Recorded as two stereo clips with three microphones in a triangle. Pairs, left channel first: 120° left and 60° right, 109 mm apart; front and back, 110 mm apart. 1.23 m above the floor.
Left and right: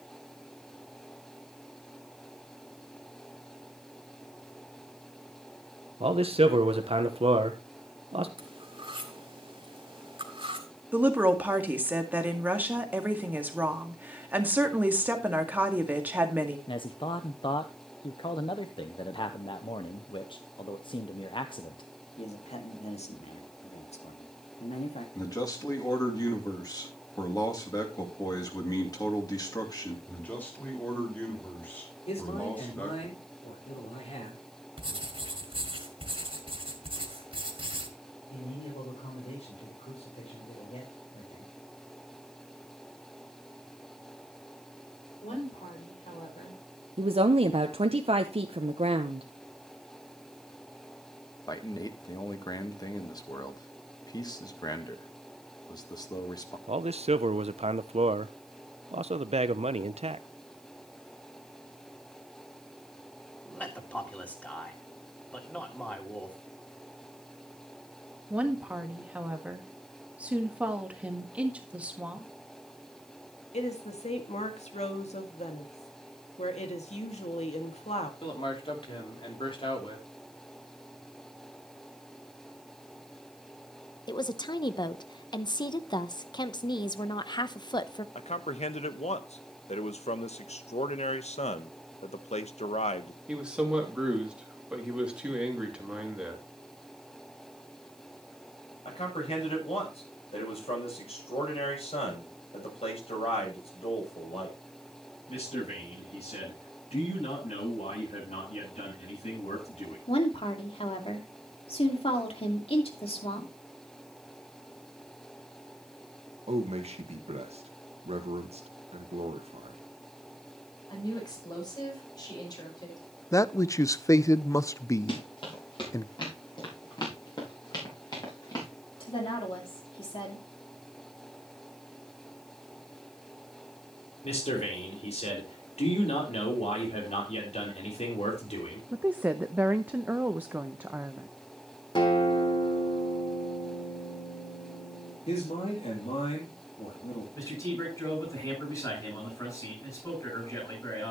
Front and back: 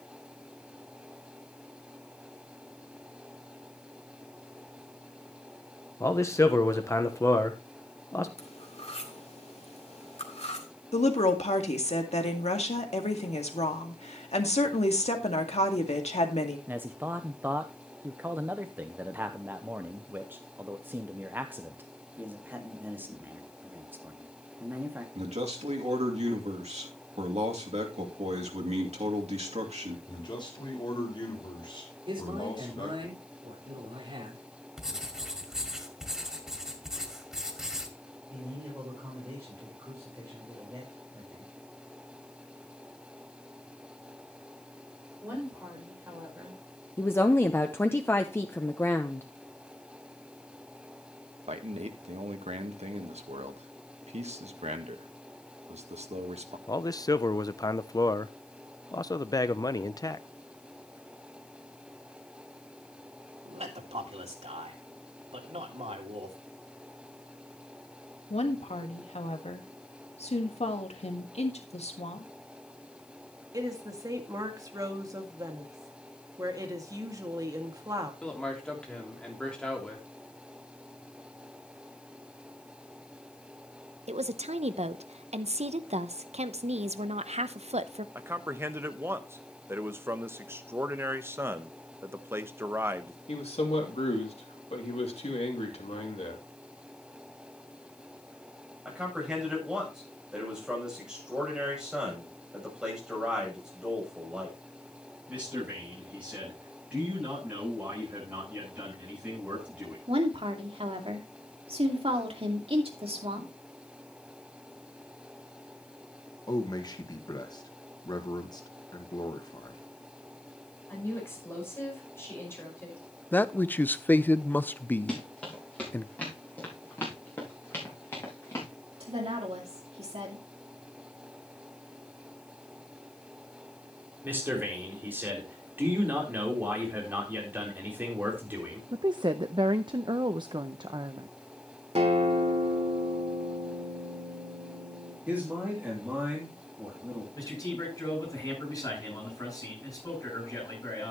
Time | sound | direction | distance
6.0 | a man speaking | 60° right | 1.1 m
8.4 | cutlery clinking | 20° right | 1.9 m
10.9 | a woman speaking | 15° left | 2.0 m
16.7 | a man speaking | 115° left | 0.7 m
22.2 | a man speaking | 110° left | 2.0 m
25.1 | a man speaking | 175° left | 2.5 m
30.1 | a man speaking | 45° left | 5 m
32.1 | a man speaking | 140° left | 4.5 m
34.8 | writing | 95° right | 2 m
38.3 | a man speaking | 110° left | 4.5 m
45.2 | a woman speaking | 110° left | 6 m
47.0 | a woman speaking | 65° right | 0.8 m
51.5 | a man speaking | 170° left | 1.3 m
56.7 | a man speaking | 55° right | 0.5 m
63.5 | a man speaking | 165° right | 3 m
68.3 | a woman speaking | 20° left | 1.7 m
73.5 | a woman speaking | 125° left | 2 m
78.2 | a man speaking | 80° left | 3 m
84.1 | a woman speaking | 165° left | 0.8 m
88.2 | a man speaking | 115° left | 1.0 m
93.3 | a man speaking | 20° left | 3 m
98.8 | a man speaking | 95° left | 8 m
105.3 | a man speaking | 105° left | 8.5 m
110.1 | a woman speaking | 150° left | 2.5 m
116.5 | a man speaking | 50° right | 1.7 m
120.9 | a woman speaking | 70° left | 5.5 m
123.3 | a man speaking | 70° left | 0.5 m
125.1 | running footsteps | 80° left | 7.5 m
129.0 | a woman speaking | 155° left | 2.5 m
134.2 | a man speaking | 110° left | 4 m
138.9 | a woman speaking | 130° right | 0.6 m
141.9 | a guitar | 160° left | 2.5 m
145.3 | a man speaking | 105° left | 3 m
147.3 | a man speaking | 60° left | 8.5 m